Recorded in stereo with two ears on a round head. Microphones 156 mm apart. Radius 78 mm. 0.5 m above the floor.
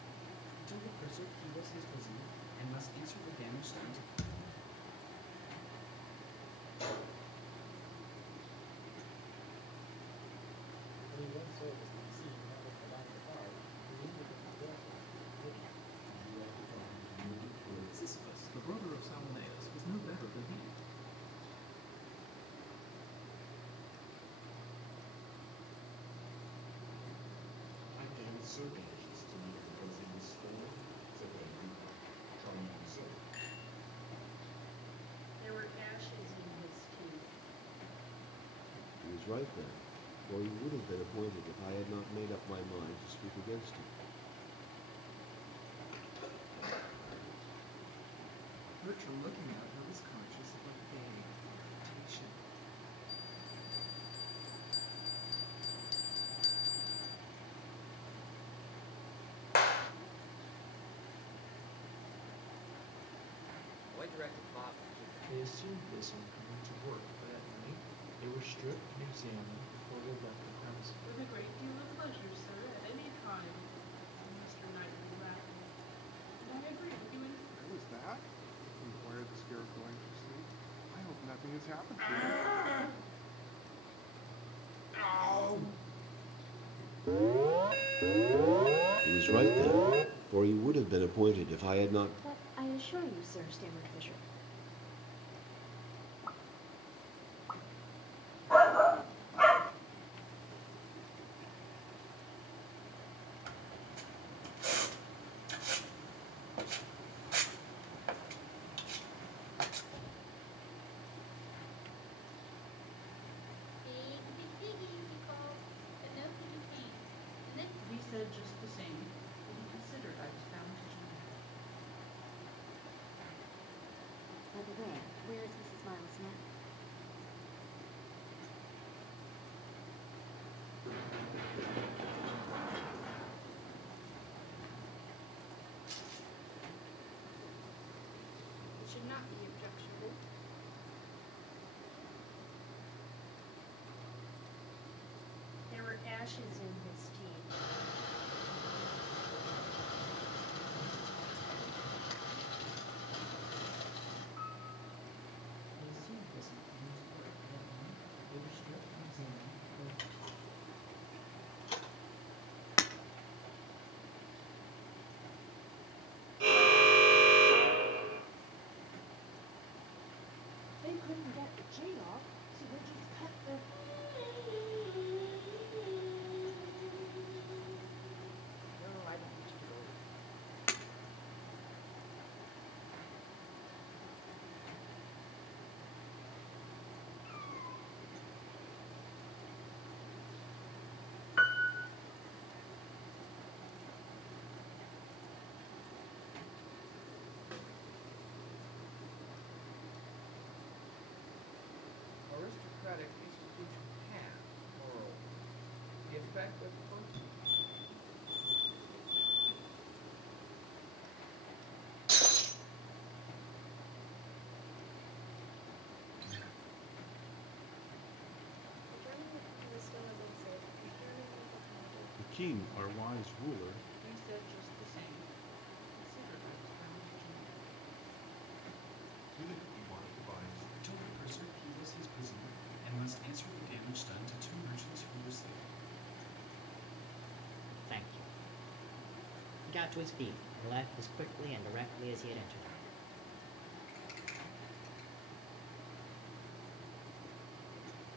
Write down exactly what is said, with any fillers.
To preserve Kiyosa's cuisine and must insert the damaged stones. We once saw this P C not with the line of the car, we aimed it at the girlfriend. Sisyphus, the brother of Salmoneus, was no better than he. I'm getting so anxious to meet everybody in this store, said Andrew. Charlie and so. There were ashes in his teeth. He was right then, for he would have been appointed if I had not made up my mind to speak against him. Bertram, looking at her, was conscious of a vague irritation. What directed Bob? They assumed this on coming to work, but at night they were stripped and examined before they left the premises. With a great deal of pleasure, sir, at any time. Mister Knightley laughed. And I agree with you in part. What was that? Inquired the Scarecrow anxiously. I hope nothing has happened to you. He was right then, for he would have been appointed if I had not. But I assure you, sir, stammered Fisher. He said just the same, but he considered I was bound to join him. By the way, where is Missus Miles now? It should not be objectionable. There were ashes in his teeth. They assumed this on coming to work, but at night they were stripped and examined before. They couldn't get the chain off, so they just cut the... I don't need to go. Aristocratic institution have, moreover, the effect of person. The king, our wise ruler, he said just the same. Considered I was bound to join him. Even if he wanted to buy his... Until the purser was his prisoner and must answer the damage done to two merchants who were sleeping. Thank you. He got to his feet and left as quickly and directly as he had entered.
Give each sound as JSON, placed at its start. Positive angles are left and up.
{"t": 0.6, "sound": "a man speaking", "side_deg": 55, "distance_m": 1.9}
{"t": 4.2, "sound": "a thud", "side_deg": 65, "distance_m": 1.9}
{"t": 6.8, "sound": "a gunshot", "side_deg": 35, "distance_m": 6.0}
{"t": 11.1, "sound": "a man speaking", "side_deg": 30, "distance_m": 1.9}
{"t": 16.0, "sound": "a man speaking", "side_deg": -25, "distance_m": 8.0}
{"t": 17.9, "sound": "a man speaking", "side_deg": 15, "distance_m": 3.0}
{"t": 27.9, "sound": "a man speaking", "side_deg": -55, "distance_m": 8.5}
{"t": 33.3, "sound": "a rattle", "side_deg": 70, "distance_m": 3.0}
{"t": 35.4, "sound": "a woman speaking", "side_deg": -70, "distance_m": 6.5}
{"t": 39.0, "sound": "a man speaking", "side_deg": 25, "distance_m": 0.9}
{"t": 45.9, "sound": "a sneeze", "side_deg": 30, "distance_m": 5.0}
{"t": 48.8, "sound": "a woman speaking", "side_deg": -75, "distance_m": 4.0}
{"t": 53.1, "sound": "a bell", "side_deg": 30, "distance_m": 1.2}
{"t": 59.5, "sound": "a clap", "side_deg": 55, "distance_m": 1.6}
{"t": 63.9, "sound": "a man speaking", "side_deg": 10, "distance_m": 1.9}
{"t": 65.3, "sound": "a man speaking", "side_deg": -45, "distance_m": 2.5}
{"t": 71.0, "sound": "a woman speaking", "side_deg": 75, "distance_m": 4.0}
{"t": 77.6, "sound": "a man speaking", "side_deg": 5, "distance_m": 0.8}
{"t": 82.0, "sound": "a shout", "side_deg": 70, "distance_m": 3.5}
{"t": 87.1, "sound": "an alarm", "side_deg": -25, "distance_m": 1.1}
{"t": 89.0, "sound": "a man speaking", "side_deg": -35, "distance_m": 0.8}
{"t": 92.2, "sound": "a woman speaking", "side_deg": 5, "distance_m": 1.3}
{"t": 96.3, "sound": "a pop", "side_deg": 5, "distance_m": 1.3}
{"t": 98.5, "sound": "a shout", "side_deg": 5, "distance_m": 0.7}
{"t": 103.5, "sound": "a squeak", "side_deg": -60, "distance_m": 2.0}
{"t": 109.9, "sound": "a door slam", "side_deg": -15, "distance_m": 7.0}
{"t": 113.8, "sound": "a woman speaking", "side_deg": 65, "distance_m": 2.5}
{"t": 117.8, "sound": "a woman speaking", "side_deg": 5, "distance_m": 7.0}
{"t": 124.5, "sound": "a woman speaking", "side_deg": 5, "distance_m": 1.0}
{"t": 130.8, "sound": "running footsteps", "side_deg": -55, "distance_m": 3.5}
{"t": 135.9, "sound": "crumpling", "side_deg": -50, "distance_m": 8.0}
{"t": 138.8, "sound": "a woman speaking", "side_deg": 65, "distance_m": 2.0}
{"t": 145.7, "sound": "a woman speaking", "side_deg": 0, "distance_m": 3.0}
{"t": 147.5, "sound": "crushing", "side_deg": 60, "distance_m": 4.0}
{"t": 154.4, "sound": "a piano", "side_deg": -70, "distance_m": 4.0}
{"t": 155.8, "sound": "a man speaking", "side_deg": -55, "distance_m": 8.0}
{"t": 160.0, "sound": "a camera shutter", "side_deg": 35, "distance_m": 3.5}
{"t": 162.8, "sound": "breaking glass", "side_deg": 20, "distance_m": 0.7}
{"t": 166.4, "sound": "a car horn", "side_deg": -80, "distance_m": 5.0}
{"t": 170.8, "sound": "a woman speaking", "side_deg": -20, "distance_m": 1.2}
{"t": 173.7, "sound": "singing", "side_deg": 10, "distance_m": 6.5}
{"t": 178.8, "sound": "a man speaking", "side_deg": 30, "distance_m": 1.3}
{"t": 180.7, "sound": "breaking glass", "side_deg": 15, "distance_m": 1.6}
{"t": 187.2, "sound": "a cat meowing", "side_deg": 50, "distance_m": 4.5}
{"t": 191.4, "sound": "a piano", "side_deg": 65, "distance_m": 1.7}
{"t": 197.5, "sound": "a snare drum", "side_deg": -15, "distance_m": 3.5}
{"t": 202.3, "sound": "a man speaking", "side_deg": -45, "distance_m": 2.0}
{"t": 207.1, "sound": "a fire alarm", "side_deg": -55, "distance_m": 4.5}
{"t": 212.1, "sound": "breaking glass", "side_deg": -55, "distance_m": 5.0}
{"t": 216.2, "sound": "a guitar", "side_deg": -75, "distance_m": 0.7}
{"t": 218.9, "sound": "a woman speaking", "side_deg": -65, "distance_m": 1.7}
{"t": 222.2, "sound": "a man speaking", "side_deg": 35, "distance_m": 0.8}
{"t": 223.9, "sound": "a woman speaking", "side_deg": -55, "distance_m": 1.7}
{"t": 229.4, "sound": "a man speaking", "side_deg": 0, "distance_m": 4.5}
{"t": 230.8, "sound": "a man speaking", "side_deg": 50, "distance_m": 5.0}
{"t": 237.7, "sound": "a man speaking", "side_deg": -40, "distance_m": 1.3}
{"t": 243.9, "sound": "a rattle", "side_deg": 45, "distance_m": 4.0}